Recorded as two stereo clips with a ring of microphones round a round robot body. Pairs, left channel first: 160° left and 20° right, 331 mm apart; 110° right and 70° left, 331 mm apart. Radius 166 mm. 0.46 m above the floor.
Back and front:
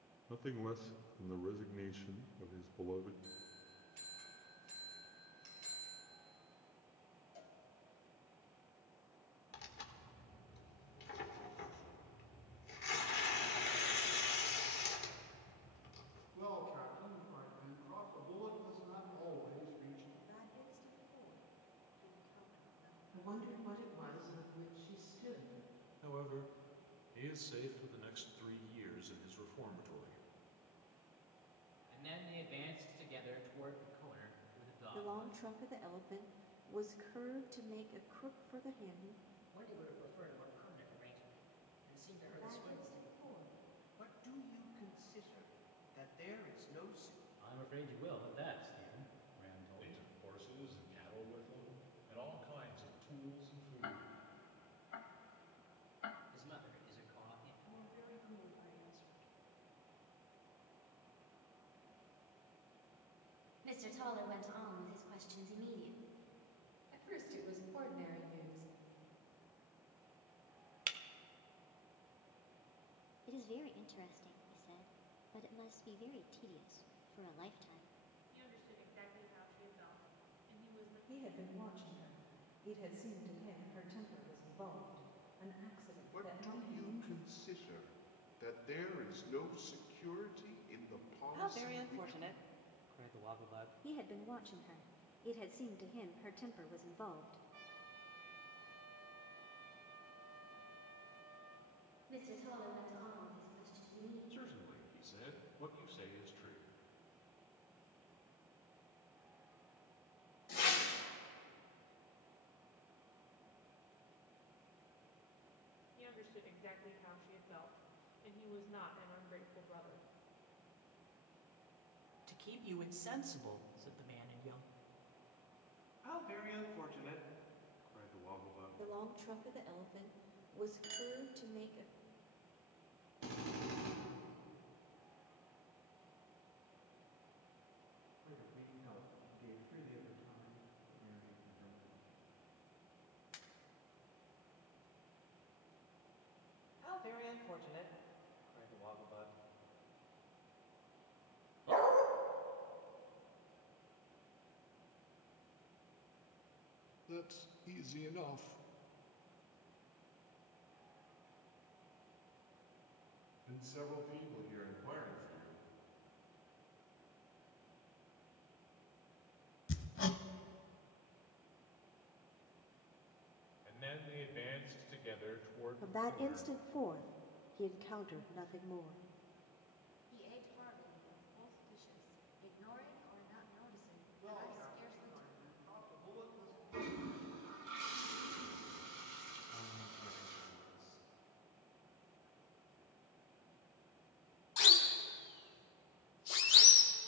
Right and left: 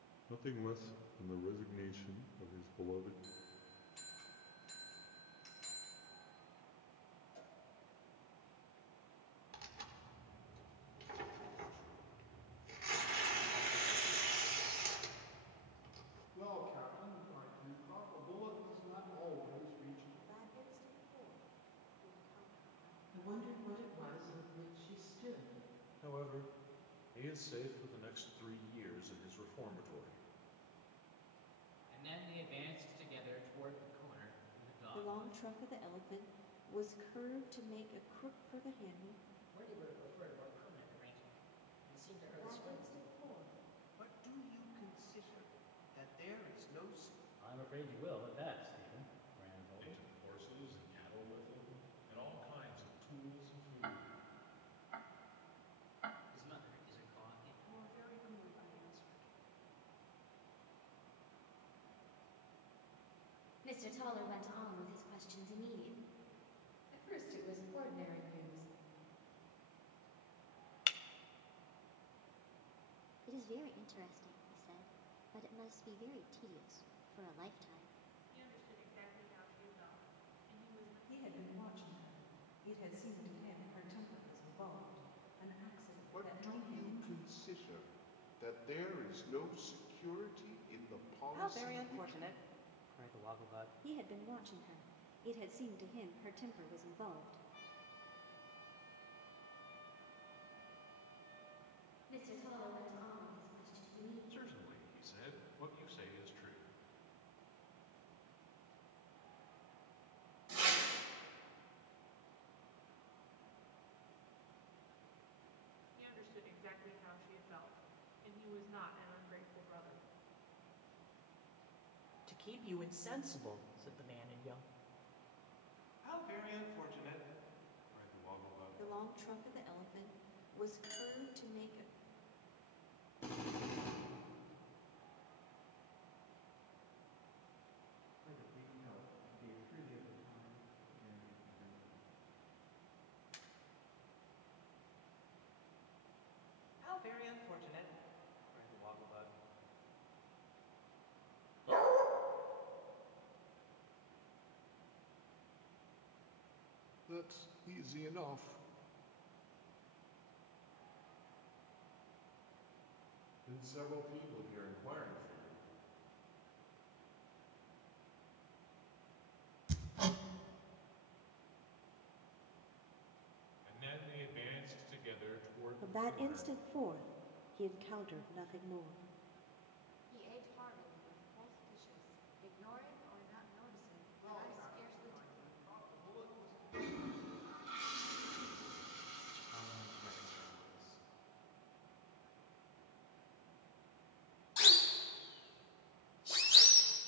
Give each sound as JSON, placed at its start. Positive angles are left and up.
{"t": 0.3, "sound": "a man speaking", "azimuth_deg": -115, "distance_m": 0.8}
{"t": 3.2, "sound": "a bell", "azimuth_deg": -25, "distance_m": 6.0}
{"t": 7.3, "sound": "a cowbell", "azimuth_deg": 160, "distance_m": 2.0}
{"t": 9.5, "sound": "tearing paper", "azimuth_deg": 115, "distance_m": 1.6}
{"t": 16.4, "sound": "a man speaking", "azimuth_deg": -45, "distance_m": 4.5}
{"t": 20.1, "sound": "a woman speaking", "azimuth_deg": 105, "distance_m": 3.5}
{"t": 23.1, "sound": "a woman speaking", "azimuth_deg": 15, "distance_m": 4.0}
{"t": 26.0, "sound": "a man speaking", "azimuth_deg": -30, "distance_m": 1.6}
{"t": 31.9, "sound": "a man speaking", "azimuth_deg": 25, "distance_m": 4.5}
{"t": 34.9, "sound": "a woman speaking", "azimuth_deg": -90, "distance_m": 0.9}
{"t": 39.5, "sound": "a man speaking", "azimuth_deg": 20, "distance_m": 5.0}
{"t": 42.3, "sound": "a woman speaking", "azimuth_deg": -35, "distance_m": 5.0}
{"t": 44.0, "sound": "a man speaking", "azimuth_deg": -145, "distance_m": 2.5}
{"t": 47.4, "sound": "a man speaking", "azimuth_deg": -15, "distance_m": 1.6}
{"t": 49.8, "sound": "a man speaking", "azimuth_deg": -100, "distance_m": 6.0}
{"t": 53.8, "sound": "ticking", "azimuth_deg": 105, "distance_m": 0.9}
{"t": 56.3, "sound": "a man speaking", "azimuth_deg": 40, "distance_m": 5.0}
{"t": 57.6, "sound": "a woman speaking", "azimuth_deg": -135, "distance_m": 3.5}
{"t": 63.6, "sound": "a woman speaking", "azimuth_deg": -50, "distance_m": 3.0}
{"t": 66.9, "sound": "a woman speaking", "azimuth_deg": -55, "distance_m": 3.0}
{"t": 70.9, "sound": "breaking glass", "azimuth_deg": -90, "distance_m": 0.6}
{"t": 73.3, "sound": "a woman speaking", "azimuth_deg": 125, "distance_m": 0.7}
{"t": 78.3, "sound": "a woman speaking", "azimuth_deg": 30, "distance_m": 3.5}
{"t": 81.1, "sound": "a woman speaking", "azimuth_deg": -105, "distance_m": 4.0}
{"t": 86.1, "sound": "a man speaking", "azimuth_deg": -170, "distance_m": 1.6}
{"t": 91.3, "sound": "a man speaking", "azimuth_deg": 5, "distance_m": 0.9}
{"t": 93.8, "sound": "a woman speaking", "azimuth_deg": 80, "distance_m": 0.7}
{"t": 97.5, "sound": "a trumpet", "azimuth_deg": -45, "distance_m": 3.5}
{"t": 102.1, "sound": "a woman speaking", "azimuth_deg": -85, "distance_m": 5.5}
{"t": 104.3, "sound": "a man speaking", "azimuth_deg": -130, "distance_m": 3.0}
{"t": 110.5, "sound": "a whoosh", "azimuth_deg": 100, "distance_m": 2.5}
{"t": 116.0, "sound": "a woman speaking", "azimuth_deg": 95, "distance_m": 1.2}
{"t": 122.3, "sound": "a man speaking", "azimuth_deg": -20, "distance_m": 1.2}
{"t": 126.0, "sound": "a man speaking", "azimuth_deg": -120, "distance_m": 3.5}
{"t": 128.8, "sound": "a woman speaking", "azimuth_deg": -90, "distance_m": 1.4}
{"t": 130.8, "sound": "a clink", "azimuth_deg": -15, "distance_m": 1.5}
{"t": 133.2, "sound": "a drill", "azimuth_deg": -30, "distance_m": 6.5}
{"t": 138.2, "sound": "a man speaking", "azimuth_deg": 20, "distance_m": 3.5}
{"t": 143.3, "sound": "a pop", "azimuth_deg": 175, "distance_m": 1.7}
{"t": 146.8, "sound": "a man speaking", "azimuth_deg": -125, "distance_m": 2.5}
{"t": 151.7, "sound": "a dog barking", "azimuth_deg": 15, "distance_m": 3.5}
{"t": 157.1, "sound": "a man speaking", "azimuth_deg": 140, "distance_m": 0.7}
{"t": 163.5, "sound": "a man speaking", "azimuth_deg": -10, "distance_m": 6.0}
{"t": 169.7, "sound": "hammering", "azimuth_deg": 100, "distance_m": 0.8}
{"t": 173.7, "sound": "a man speaking", "azimuth_deg": 75, "distance_m": 2.0}
{"t": 175.8, "sound": "a woman speaking", "azimuth_deg": 100, "distance_m": 0.8}
{"t": 180.1, "sound": "a woman speaking", "azimuth_deg": 110, "distance_m": 3.5}
{"t": 184.2, "sound": "a man speaking", "azimuth_deg": -90, "distance_m": 5.5}
{"t": 186.7, "sound": "a toilet flushing", "azimuth_deg": 15, "distance_m": 5.0}
{"t": 189.5, "sound": "a man speaking", "azimuth_deg": -130, "distance_m": 3.5}
{"t": 194.6, "sound": "a siren", "azimuth_deg": -160, "distance_m": 3.0}